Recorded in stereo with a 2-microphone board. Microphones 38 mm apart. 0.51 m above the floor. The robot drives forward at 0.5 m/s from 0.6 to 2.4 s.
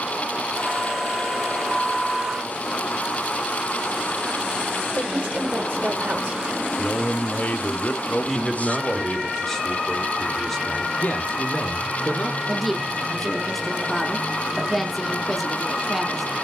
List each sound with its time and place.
5.0 s a woman speaking: 65° right (ahead or behind), 2 m
6.8 s a man speaking: 40° left (ahead or behind), 0.8 m
8.2 s a man speaking: 5° left (ahead or behind), 1.6 m
11.0 s a man speaking: 45° left (ahead or behind), 1.6 m
12.5 s a woman speaking: centre (ahead or behind), 1.0 m